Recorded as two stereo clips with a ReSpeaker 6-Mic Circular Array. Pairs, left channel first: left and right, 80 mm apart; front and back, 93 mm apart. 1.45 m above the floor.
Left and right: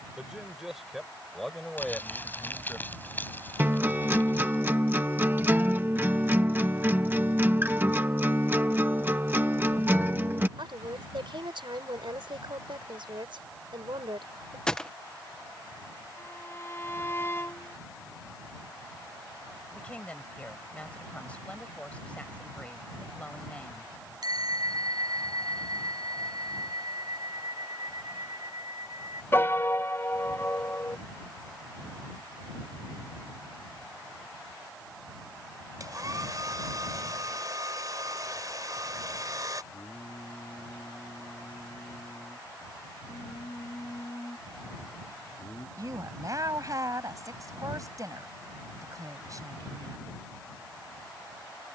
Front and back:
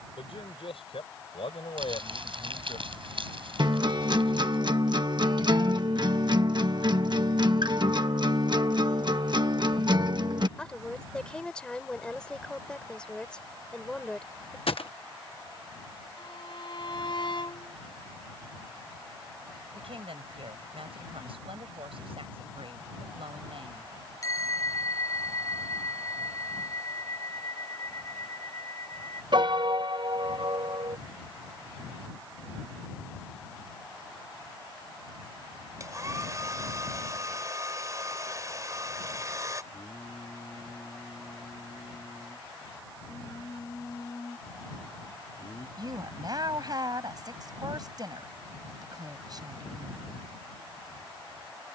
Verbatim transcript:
But Jim just kept plugging away at me. He just Afterwards, there came a time when Alice recalled back those words and wondered The king then appeared, mounted upon a splendid horse of Saxon breed, with flowing mane. You have now had a six-course dinner, declared the champion.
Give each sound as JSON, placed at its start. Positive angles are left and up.
{"t": 0.2, "sound": "a man speaking", "azimuth_deg": -10}
{"t": 1.8, "sound": "crumpling", "azimuth_deg": 155}
{"t": 3.6, "sound": "a guitar", "azimuth_deg": -150}
{"t": 10.6, "sound": "a woman speaking", "azimuth_deg": -80}
{"t": 14.7, "sound": "a gunshot", "azimuth_deg": 10}
{"t": 16.2, "sound": "a violin", "azimuth_deg": 30}
{"t": 19.8, "sound": "a woman speaking", "azimuth_deg": 165}
{"t": 24.2, "sound": "a bell", "azimuth_deg": -55}
{"t": 29.3, "sound": "a piano", "azimuth_deg": 150}
{"t": 35.8, "sound": "a hair dryer", "azimuth_deg": -125}
{"t": 39.7, "sound": "singing", "azimuth_deg": 45}
{"t": 45.8, "sound": "a woman speaking", "azimuth_deg": -135}